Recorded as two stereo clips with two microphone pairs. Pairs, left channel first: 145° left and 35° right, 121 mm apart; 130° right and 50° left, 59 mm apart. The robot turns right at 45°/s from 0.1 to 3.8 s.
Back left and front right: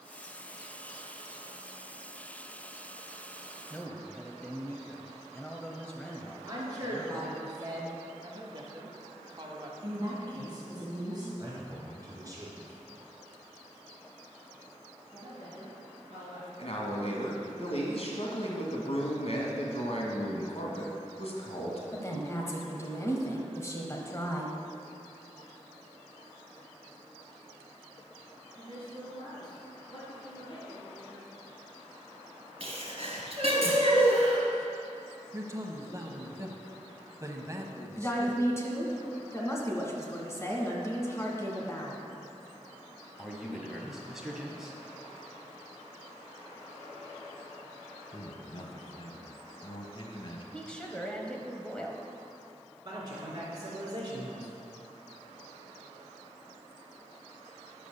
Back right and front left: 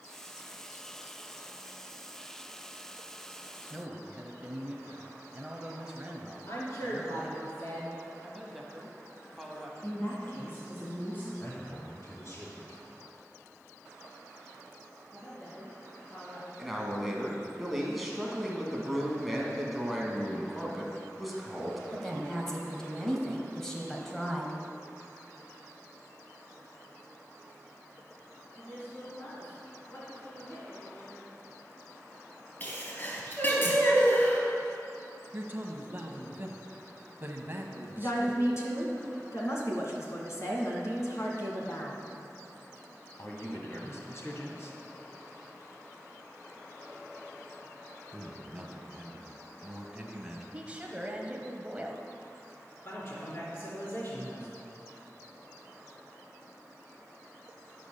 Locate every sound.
3.7 s a man speaking: 80° left, 1.0 m; by 7.5 s 85° left, 1.0 m
6.5 s a woman speaking: 90° right, 3.5 m
8.2 s a woman speaking: 35° right, 1.6 m
9.8 s a woman speaking: 80° right, 2.5 m
11.4 s a man speaking: 95° right, 4 m
15.1 s a woman speaking: 175° left, 4.5 m
16.6 s a man speaking: 140° left, 2.0 m
21.9 s a woman speaking: 160° left, 1.2 m
28.6 s a woman speaking: 175° right, 2.5 m
32.6 s a sneeze: 75° right, 3.5 m
35.3 s a man speaking: 20° left, 1.3 m
38.0 s a woman speaking: 150° right, 1.8 m
43.2 s a man speaking: 120° right, 2.0 m
48.1 s a man speaking: 130° left, 1.3 m
50.5 s a woman speaking: 75° left, 1.2 m
52.9 s a man speaking: 90° right, 4 m